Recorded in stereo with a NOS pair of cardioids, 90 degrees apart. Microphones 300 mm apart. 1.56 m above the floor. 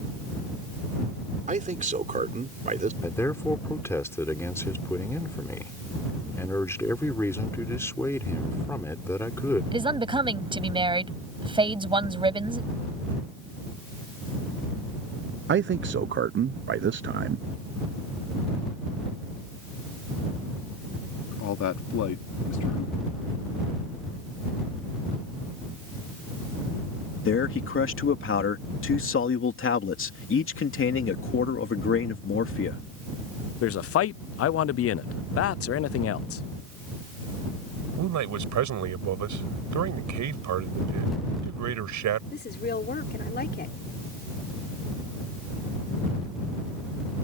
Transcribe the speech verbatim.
I think so, Carton. By this I therefore protested against his putting in for me, and urged every reason to dissuade him from it that I could. It is unbecoming to be married. Fades one's ribbons. I think so, Carton, by this time. All that flight, Mister There he crushed to a powder two soluble tablets, each containing a quarter of a grain of morphia. There's a fight, I want to be in it. Bats or anything else. Moonlight was presently above us. During the cave part of the day, the greater shadow. This is real work, and I like it.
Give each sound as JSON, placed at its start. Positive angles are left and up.
{"t": 1.5, "sound": "a man speaking", "azimuth_deg": -25}
{"t": 3.0, "sound": "a man speaking", "azimuth_deg": 10}
{"t": 9.7, "sound": "a woman speaking", "azimuth_deg": -15}
{"t": 15.5, "sound": "a man speaking", "azimuth_deg": -40}
{"t": 21.3, "sound": "a man speaking", "azimuth_deg": 70}
{"t": 27.2, "sound": "a man speaking", "azimuth_deg": 40}
{"t": 33.6, "sound": "a man speaking", "azimuth_deg": 50}
{"t": 38.0, "sound": "a man speaking", "azimuth_deg": -70}
{"t": 42.3, "sound": "a woman speaking", "azimuth_deg": 30}